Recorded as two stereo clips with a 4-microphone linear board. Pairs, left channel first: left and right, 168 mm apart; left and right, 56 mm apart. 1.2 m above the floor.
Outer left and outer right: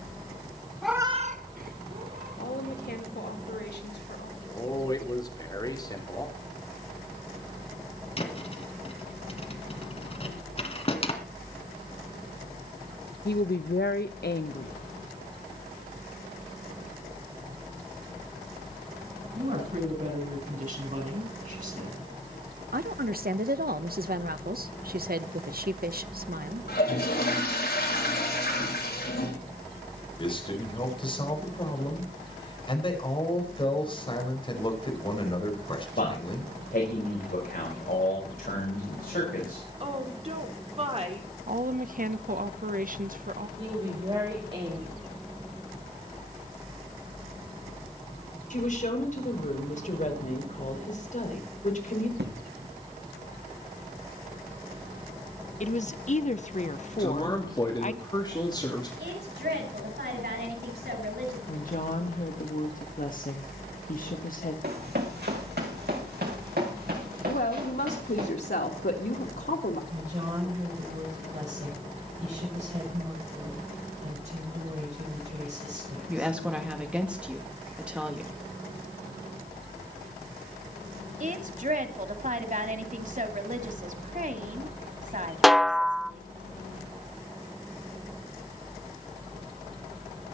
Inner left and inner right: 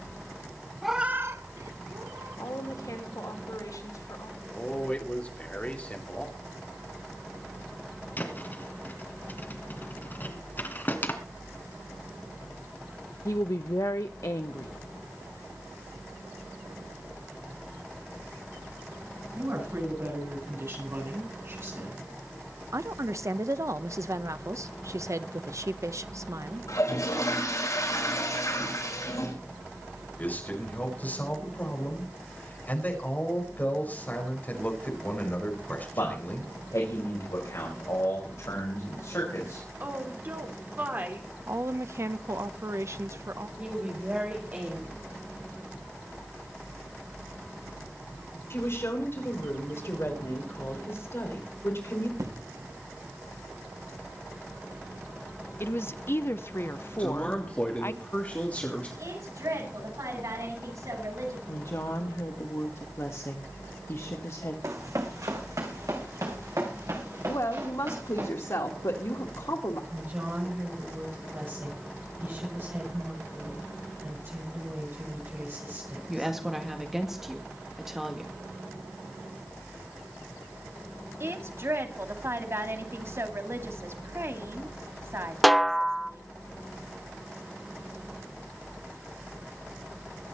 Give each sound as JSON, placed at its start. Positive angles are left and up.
{"t": 0.8, "sound": "a cat meowing", "side_deg": 5, "distance_m": 0.7}
{"t": 2.4, "sound": "a woman speaking", "side_deg": 80, "distance_m": 3.0}
{"t": 4.4, "sound": "a man speaking", "side_deg": 25, "distance_m": 3.0}
{"t": 8.2, "sound": "a thud", "side_deg": 35, "distance_m": 2.5}
{"t": 13.2, "sound": "a woman speaking", "side_deg": 75, "distance_m": 0.7}
{"t": 19.4, "sound": "a woman speaking", "side_deg": -50, "distance_m": 9.0}
{"t": 22.7, "sound": "a woman speaking", "side_deg": -60, "distance_m": 1.0}
{"t": 26.7, "sound": "a toilet flushing", "side_deg": 75, "distance_m": 5.0}
{"t": 30.2, "sound": "a man speaking", "side_deg": 30, "distance_m": 5.0}
{"t": 36.0, "sound": "a man speaking", "side_deg": 60, "distance_m": 5.0}
{"t": 39.8, "sound": "a woman speaking", "side_deg": -35, "distance_m": 4.0}
{"t": 41.5, "sound": "a woman speaking", "side_deg": -55, "distance_m": 0.9}
{"t": 43.6, "sound": "a woman speaking", "side_deg": -30, "distance_m": 5.0}
{"t": 48.5, "sound": "a woman speaking", "side_deg": 50, "distance_m": 5.5}
{"t": 52.2, "sound": "an explosion", "side_deg": -85, "distance_m": 1.7}
{"t": 55.6, "sound": "a woman speaking", "side_deg": 45, "distance_m": 0.9}
{"t": 57.0, "sound": "a man speaking", "side_deg": 25, "distance_m": 3.0}
{"t": 59.0, "sound": "a woman speaking", "side_deg": -75, "distance_m": 8.5}
{"t": 61.5, "sound": "a woman speaking", "side_deg": 55, "distance_m": 1.5}
{"t": 64.6, "sound": "running footsteps", "side_deg": -70, "distance_m": 4.0}
{"t": 67.3, "sound": "a woman speaking", "side_deg": 70, "distance_m": 2.0}
{"t": 69.9, "sound": "a woman speaking", "side_deg": -40, "distance_m": 6.0}
{"t": 76.1, "sound": "a woman speaking", "side_deg": -5, "distance_m": 2.0}
{"t": 81.2, "sound": "a woman speaking", "side_deg": -50, "distance_m": 2.5}
{"t": 85.4, "sound": "a snare drum", "side_deg": 0, "distance_m": 0.6}